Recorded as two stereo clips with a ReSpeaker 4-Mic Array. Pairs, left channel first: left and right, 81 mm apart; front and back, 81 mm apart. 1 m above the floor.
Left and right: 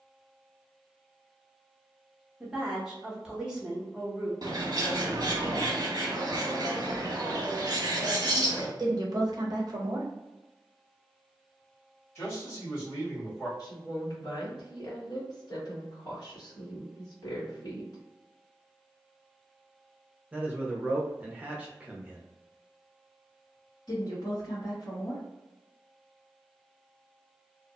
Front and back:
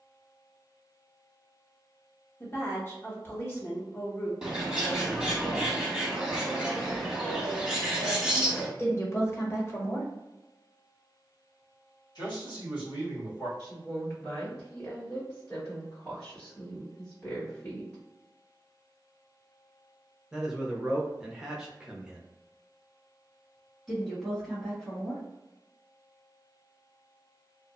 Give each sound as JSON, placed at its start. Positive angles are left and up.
{"t": 2.4, "sound": "a woman speaking", "azimuth_deg": -20, "distance_m": 0.9}
{"t": 4.4, "sound": "a bird", "azimuth_deg": -95, "distance_m": 0.7}
{"t": 8.8, "sound": "a woman speaking", "azimuth_deg": -55, "distance_m": 0.8}
{"t": 12.2, "sound": "a man speaking", "azimuth_deg": 30, "distance_m": 1.8}
{"t": 13.6, "sound": "a woman speaking", "azimuth_deg": 55, "distance_m": 1.5}
{"t": 20.3, "sound": "a man speaking", "azimuth_deg": -115, "distance_m": 0.6}
{"t": 23.9, "sound": "a woman speaking", "azimuth_deg": 90, "distance_m": 1.4}